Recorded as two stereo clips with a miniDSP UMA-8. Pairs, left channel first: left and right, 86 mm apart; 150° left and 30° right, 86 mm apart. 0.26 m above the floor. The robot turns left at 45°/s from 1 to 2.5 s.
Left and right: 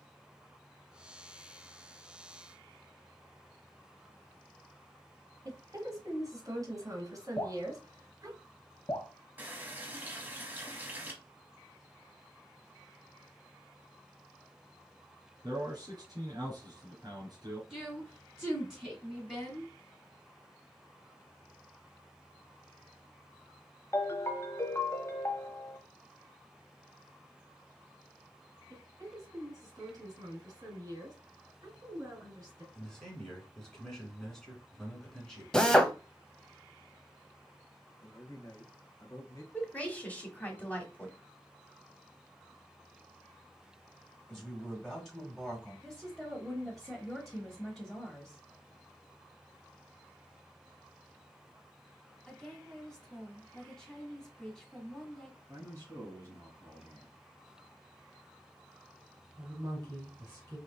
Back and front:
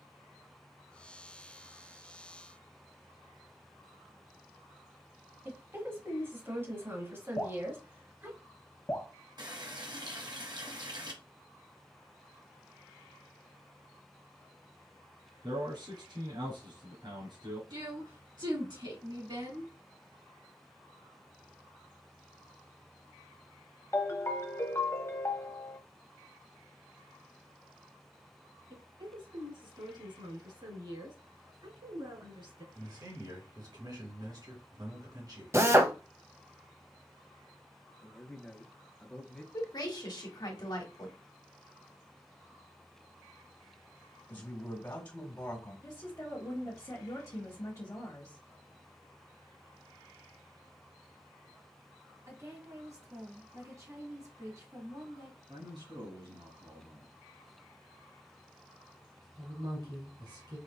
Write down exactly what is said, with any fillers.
If it has been Missus Thornton's home for some years, I... There are sixteen ounces to the pound still. Do, do take me, Ben. Home for some years, I can well understand. In the same year, he was commissioned minister plenipotentiary. Every night, about midnight. Good gracious, she cried delightfully. As we were about to embark on this, is though it wouldn't upset your team as much as ours. A gangway was thrown like a Chinese bridge from one neck. Simon Stowe was not called on. A monkey escaped.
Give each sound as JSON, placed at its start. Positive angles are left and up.
{"t": 5.5, "sound": "a woman speaking", "azimuth_deg": -80, "distance_m": 1.5}
{"t": 7.4, "sound": "dripping", "azimuth_deg": 90, "distance_m": 1.2}
{"t": 9.4, "sound": "a running tap", "azimuth_deg": -25, "distance_m": 1.0}
{"t": 15.4, "sound": "a man speaking", "azimuth_deg": -50, "distance_m": 2.5}
{"t": 17.7, "sound": "a woman speaking", "azimuth_deg": -5, "distance_m": 2.5}
{"t": 23.9, "sound": "a ringtone", "azimuth_deg": 120, "distance_m": 0.7}
{"t": 28.7, "sound": "a woman speaking", "azimuth_deg": -45, "distance_m": 2.5}
{"t": 32.8, "sound": "a man speaking", "azimuth_deg": 5, "distance_m": 2.0}
{"t": 35.5, "sound": "a drill", "azimuth_deg": 10, "distance_m": 0.7}
{"t": 38.0, "sound": "a man speaking", "azimuth_deg": 70, "distance_m": 1.2}
{"t": 39.5, "sound": "a woman speaking", "azimuth_deg": 160, "distance_m": 1.4}
{"t": 44.3, "sound": "a man speaking", "azimuth_deg": 175, "distance_m": 1.6}
{"t": 45.8, "sound": "a woman speaking", "azimuth_deg": 175, "distance_m": 1.1}
{"t": 52.3, "sound": "a woman speaking", "azimuth_deg": 10, "distance_m": 1.8}
{"t": 55.5, "sound": "a man speaking", "azimuth_deg": -35, "distance_m": 3.0}
{"t": 59.4, "sound": "a woman speaking", "azimuth_deg": -45, "distance_m": 2.0}